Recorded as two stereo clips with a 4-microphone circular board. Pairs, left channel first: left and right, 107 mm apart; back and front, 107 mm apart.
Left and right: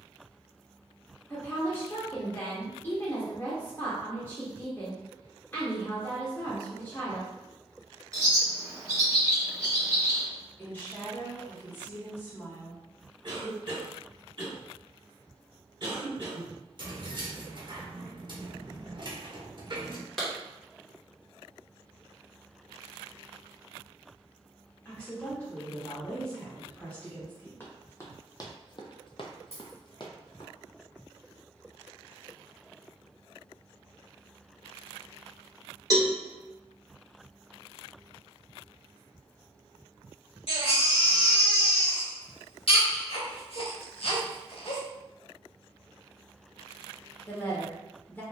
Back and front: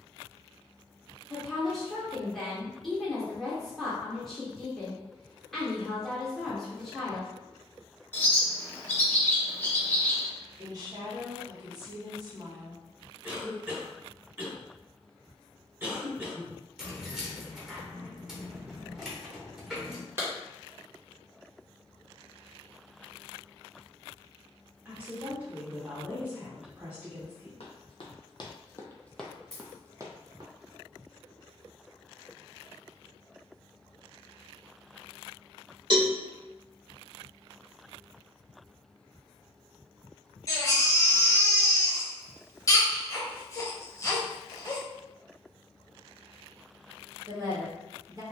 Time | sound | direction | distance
1.3 | a woman speaking | 95° left | 0.8 m
8.1 | a bird | 125° right | 1.0 m
10.6 | a woman speaking | 25° left | 1.1 m
13.2 | a cough | 65° right | 1.7 m
16.8 | keys jangling | 85° right | 0.8 m
20.2 | a clap | 10° left | 1.1 m
24.9 | a woman speaking | 40° left | 0.8 m
27.6 | running footsteps | 160° left | 1.1 m
29.5 | a dropped coin | 110° left | 1.8 m
35.9 | a cowbell | 40° right | 1.2 m
40.5 | a baby crying | 120° left | 0.7 m
47.3 | a woman speaking | 30° left | 1.0 m